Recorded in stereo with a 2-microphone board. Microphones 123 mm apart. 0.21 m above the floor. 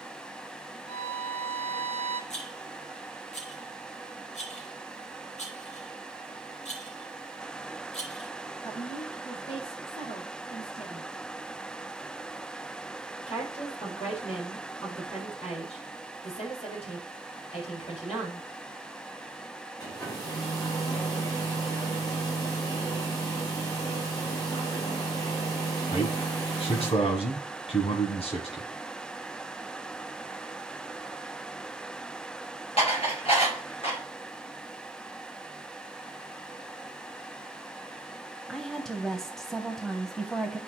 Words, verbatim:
Suddenly, her face settled and steady. Characters of great men of the present age, December seventeenth, eighteen twenty-nine. six thousand two hundred sixty. I had to rest several times before I could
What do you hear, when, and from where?
0.9 s a violin: 50° left (ahead or behind), 2.5 m
2.3 s a rattle: 70° left (ahead or behind), 3.5 m
8.6 s a woman speaking: 50° left (ahead or behind), 3.5 m
13.3 s a woman speaking: 55° left (ahead or behind), 5.5 m
19.8 s a hair dryer: 35° left (ahead or behind), 5 m
25.9 s a man speaking: 50° left (ahead or behind), 1.8 m
32.8 s dishes clattering: 55° left (ahead or behind), 3 m
38.5 s a woman speaking: 5° left (ahead or behind), 1.0 m